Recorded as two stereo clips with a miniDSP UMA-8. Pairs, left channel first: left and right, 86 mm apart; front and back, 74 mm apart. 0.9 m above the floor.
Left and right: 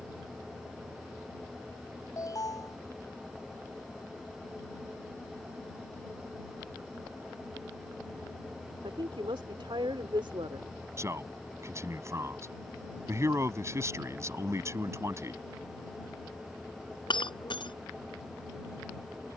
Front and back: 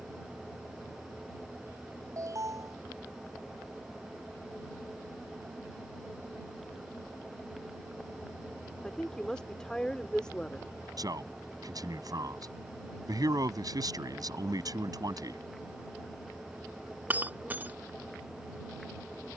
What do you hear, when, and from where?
2.2 s an alarm: 135° left
8.8 s a woman speaking: 80° right
11.0 s a man speaking: 145° right
17.1 s breaking glass: 115° left